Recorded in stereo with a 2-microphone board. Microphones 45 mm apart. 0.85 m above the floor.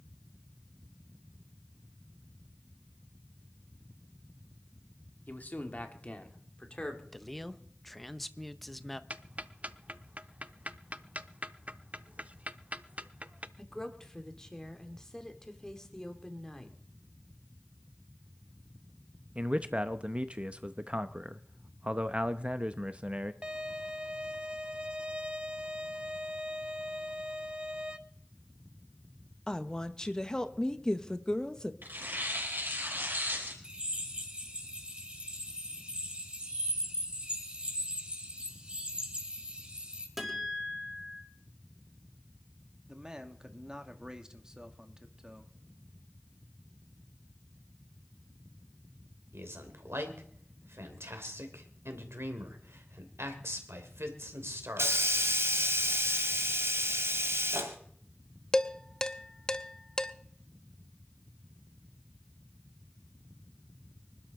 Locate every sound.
5.3 s a man speaking: 45° left (ahead or behind), 1.8 m; by 7.0 s 25° left (ahead or behind), 2.5 m
7.1 s a man speaking: 5° left (ahead or behind), 0.7 m
9.1 s ticking: 35° right (ahead or behind), 0.6 m
13.6 s a woman speaking: 10° left (ahead or behind), 2.0 m
19.4 s a man speaking: 30° right (ahead or behind), 0.7 m
23.4 s a violin: 25° right (ahead or behind), 0.7 m
29.5 s a woman speaking: 20° left (ahead or behind), 1.1 m
31.8 s tearing paper: 55° right (ahead or behind), 4.5 m
33.6 s a drill: 25° right (ahead or behind), 2.5 m
40.2 s a guitar: 10° right (ahead or behind), 4.5 m
42.9 s a man speaking: 15° right (ahead or behind), 1.5 m
49.3 s a man speaking: 80° right, 3 m
54.8 s a hiss: 75° right (ahead or behind), 1.9 m
58.5 s dishes clattering: 20° left (ahead or behind), 0.7 m